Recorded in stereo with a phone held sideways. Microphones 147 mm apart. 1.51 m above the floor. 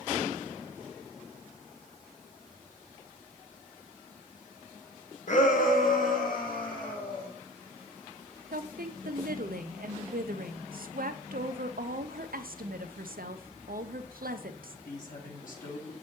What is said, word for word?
The middling and the withering swept over all her estimate of herself, all her pleasant. These having bestowed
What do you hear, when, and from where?
5.3 s a shout: 60° left (ahead or behind), 1.0 m; by 7.3 s 80° left, 3 m
8.5 s a woman speaking: 80° right, 0.7 m
14.8 s a man speaking: 65° left (ahead or behind), 2.0 m